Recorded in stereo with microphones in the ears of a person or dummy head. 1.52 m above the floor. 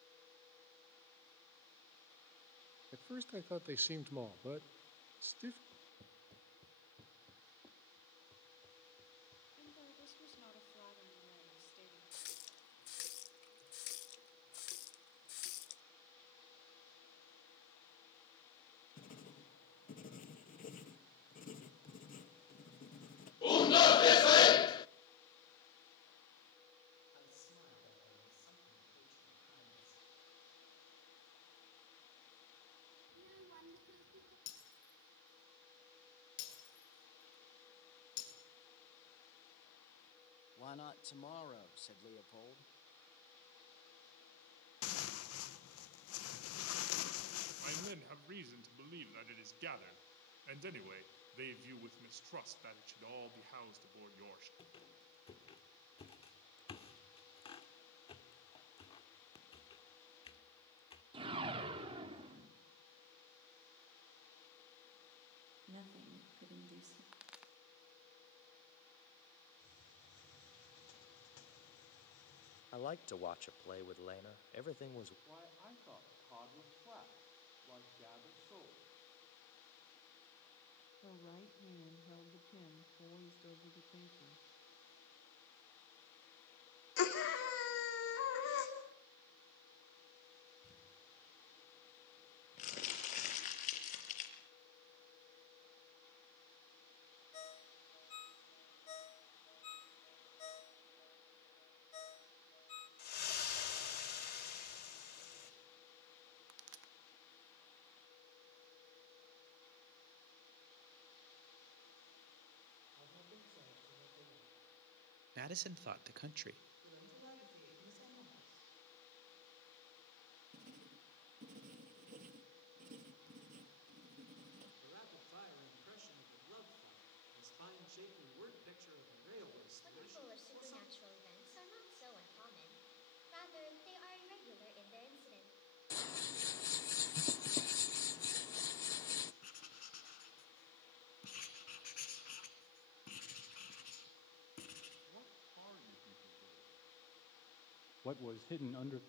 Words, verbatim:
At first I thought they seemed small, but stiff. Ember, this was not a flattering way of stating. Why not tomorrow, said Leopold. My men have reason to believe that it is gathered, and anyway, they view with mistrust that it should all be housed aboard your ship. Nothing could induce it. I liked to watch a play with Lena. Everything was... Why, I thought the cod was flat, like gathered souls. Her right hand held the pen poised over the paper. Madison thought the country. The rapid-fire impression of the blood fight, the spine-shaking word picture of the railway station. Wonderful or supernatural events are not so uncommon. Rather, they are irregular in their incident. What was hidden under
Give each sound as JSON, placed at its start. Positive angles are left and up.
{"t": 2.9, "sound": "a man speaking", "side_deg": -15, "distance_m": 0.5}
{"t": 5.7, "sound": "footsteps", "side_deg": -35, "distance_m": 1.8}
{"t": 9.6, "sound": "a woman speaking", "side_deg": 40, "distance_m": 3.0}
{"t": 12.1, "sound": "a running tap", "side_deg": 50, "distance_m": 0.7}
{"t": 19.0, "sound": "writing", "side_deg": 45, "distance_m": 1.4}
{"t": 23.4, "sound": "a shout", "side_deg": 25, "distance_m": 0.6}
{"t": 27.1, "sound": "a man speaking", "side_deg": 75, "distance_m": 6.5}
{"t": 33.1, "sound": "a child speaking", "side_deg": -65, "distance_m": 2.0}
{"t": 34.5, "sound": "breaking glass", "side_deg": 65, "distance_m": 9.5}
{"t": 40.6, "sound": "a man speaking", "side_deg": 35, "distance_m": 0.8}
{"t": 44.8, "sound": "tearing paper", "side_deg": 85, "distance_m": 1.5}
{"t": 47.6, "sound": "a man speaking", "side_deg": -60, "distance_m": 1.4}
{"t": 54.6, "sound": "a squeak", "side_deg": 30, "distance_m": 2.0}
{"t": 61.1, "sound": "a whoosh", "side_deg": -30, "distance_m": 2.0}
{"t": 65.7, "sound": "a woman speaking", "side_deg": -35, "distance_m": 2.5}
{"t": 67.1, "sound": "a pop", "side_deg": -5, "distance_m": 0.8}
{"t": 69.6, "sound": "a hiss", "side_deg": 85, "distance_m": 4.5}
{"t": 72.7, "sound": "a man speaking", "side_deg": 40, "distance_m": 0.5}
{"t": 75.2, "sound": "a man speaking", "side_deg": 0, "distance_m": 3.0}
{"t": 81.0, "sound": "a woman speaking", "side_deg": 30, "distance_m": 1.0}
{"t": 87.0, "sound": "a scream", "side_deg": 80, "distance_m": 3.5}
{"t": 90.6, "sound": "crumpling", "side_deg": 45, "distance_m": 6.0}
{"t": 97.3, "sound": "a ringtone", "side_deg": 35, "distance_m": 3.0}
{"t": 103.0, "sound": "a splash", "side_deg": 50, "distance_m": 5.5}
{"t": 106.5, "sound": "a pop", "side_deg": -65, "distance_m": 0.9}
{"t": 113.0, "sound": "a man speaking", "side_deg": -40, "distance_m": 4.0}
{"t": 115.3, "sound": "a man speaking", "side_deg": -55, "distance_m": 0.7}
{"t": 116.8, "sound": "a woman speaking", "side_deg": -65, "distance_m": 6.5}
{"t": 120.5, "sound": "writing", "side_deg": -45, "distance_m": 1.6}
{"t": 124.8, "sound": "a man speaking", "side_deg": -75, "distance_m": 4.5}
{"t": 129.8, "sound": "a woman speaking", "side_deg": 5, "distance_m": 6.5}
{"t": 135.9, "sound": "scissors", "side_deg": 20, "distance_m": 0.5}
{"t": 139.4, "sound": "writing", "side_deg": 50, "distance_m": 3.5}
{"t": 145.1, "sound": "a man speaking", "side_deg": -75, "distance_m": 2.5}
{"t": 148.0, "sound": "a man speaking", "side_deg": 20, "distance_m": 0.8}